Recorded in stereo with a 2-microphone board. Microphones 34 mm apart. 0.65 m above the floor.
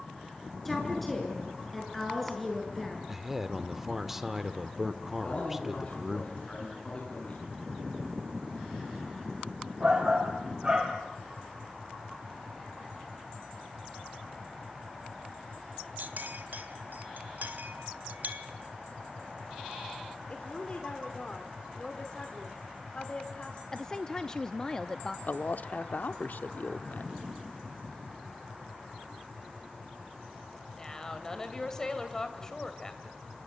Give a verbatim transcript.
Chapter two. An Owl's View of Paris. Ahead, on the far side of a burnt harbor, stood the Peru. If no need our regard, nor disheartening, how they have passed. At the same time, she was mild at bottom. A lost half hour, said the old man. Now, none of your sailor talk ashore, Captain.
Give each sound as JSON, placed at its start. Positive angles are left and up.
{"t": 0.7, "sound": "a woman speaking", "side_deg": 10, "distance_m": 7.5}
{"t": 3.1, "sound": "a man speaking", "side_deg": -5, "distance_m": 1.5}
{"t": 5.2, "sound": "a man speaking", "side_deg": 40, "distance_m": 6.5}
{"t": 9.8, "sound": "a shout", "side_deg": -30, "distance_m": 3.5}
{"t": 16.0, "sound": "a clink", "side_deg": -65, "distance_m": 1.7}
{"t": 20.3, "sound": "a woman speaking", "side_deg": 30, "distance_m": 2.0}
{"t": 23.7, "sound": "a woman speaking", "side_deg": 15, "distance_m": 0.7}
{"t": 25.3, "sound": "a man speaking", "side_deg": 55, "distance_m": 1.2}
{"t": 30.8, "sound": "a woman speaking", "side_deg": 20, "distance_m": 3.0}